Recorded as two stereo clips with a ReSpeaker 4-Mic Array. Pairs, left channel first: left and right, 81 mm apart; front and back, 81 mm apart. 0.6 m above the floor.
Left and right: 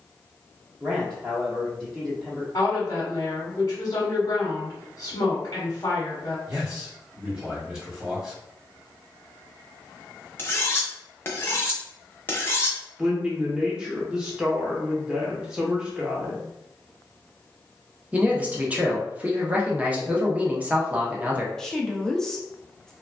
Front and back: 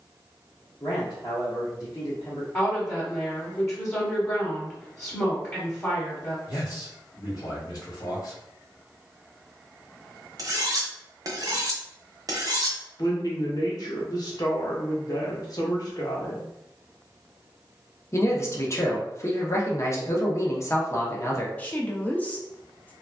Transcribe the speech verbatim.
Grant, however, defeated Pemberton out of that lair, which was underground, smoke and fire. But yes, replied Mister Fox. Blending the nature of the star with that of summer sky. You know this to be true, for you have recognized an overweening self-love in others. She does.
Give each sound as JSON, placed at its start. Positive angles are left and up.
{"t": 0.8, "sound": "a man speaking", "azimuth_deg": -20, "distance_m": 1.0}
{"t": 2.5, "sound": "a woman speaking", "azimuth_deg": 55, "distance_m": 1.1}
{"t": 6.5, "sound": "a man speaking", "azimuth_deg": -25, "distance_m": 1.7}
{"t": 10.4, "sound": "cutlery clinking", "azimuth_deg": 150, "distance_m": 0.7}
{"t": 13.0, "sound": "a man speaking", "azimuth_deg": -15, "distance_m": 1.0}
{"t": 18.1, "sound": "a man speaking", "azimuth_deg": -30, "distance_m": 0.7}
{"t": 21.6, "sound": "a woman speaking", "azimuth_deg": 20, "distance_m": 0.5}